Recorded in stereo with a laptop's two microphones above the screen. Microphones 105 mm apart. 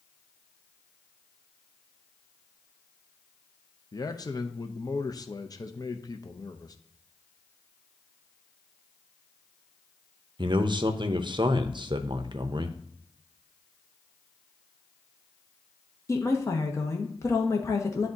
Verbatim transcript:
The accident with the motor sledge has made people nervous. He knows something of science, said Montgomery. Keep my fire going, put all my private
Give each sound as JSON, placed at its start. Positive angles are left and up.
{"t": 3.9, "sound": "a man speaking", "side_deg": 35, "distance_m": 0.6}
{"t": 10.4, "sound": "a man speaking", "side_deg": -50, "distance_m": 0.7}
{"t": 16.1, "sound": "a woman speaking", "side_deg": 30, "distance_m": 0.9}